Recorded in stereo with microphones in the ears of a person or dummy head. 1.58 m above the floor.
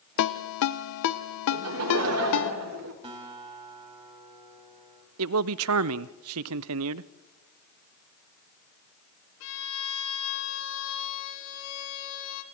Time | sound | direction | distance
0.2 | a ringtone | 50° left (ahead or behind) | 1.1 m
1.5 | laughter | 85° right | 4 m
3.0 | a guitar | 25° right (ahead or behind) | 2.5 m
5.2 | a man speaking | 80° right | 0.7 m
9.4 | a violin | 75° left (ahead or behind) | 3 m